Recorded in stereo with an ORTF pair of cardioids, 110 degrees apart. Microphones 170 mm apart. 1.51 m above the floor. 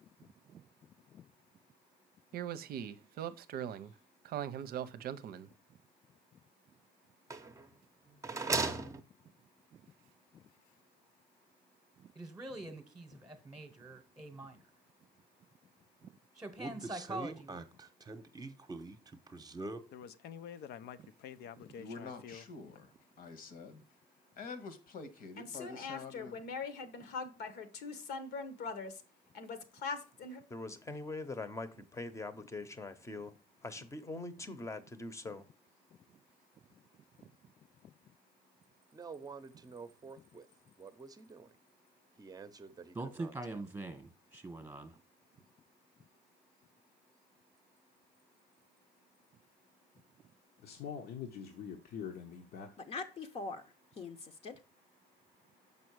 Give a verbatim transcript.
Here was he, Philip Sterling, calling himself a gentleman. It is really in the keys of F major, A minor. Chopin's psychology. Would the same act tend equally to preserve? There was any way that I might repay the obligation. We're not I feel. sure, I said, and was placated. And by soon the after, when Mary had been hugged by her two sunburned brothers and was clasped in her. There was any way that I might repay the obligation I feel. I should be only too glad to do so. Nell wanted to know forthwith what was he doing. He answered that he Don't think I am vain, she went on. The small images reappeared and he bent. But not before, he insisted.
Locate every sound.
2.3 s a man speaking: 60° right, 0.7 m
7.3 s a rattle: 20° right, 0.7 m
12.2 s a woman speaking: 20° right, 1.0 m
16.6 s a man speaking: 20° right, 0.9 m
19.9 s a man speaking: 70° left, 0.6 m
21.8 s a man speaking: 60° left, 1.3 m
25.4 s a woman speaking: 70° left, 1.2 m
30.5 s a man speaking: 15° left, 0.9 m
38.9 s a man speaking: 20° right, 0.7 m
43.0 s a man speaking: 20° right, 1.2 m
50.6 s a man speaking: 65° left, 0.9 m
52.8 s a woman speaking: 40° left, 0.8 m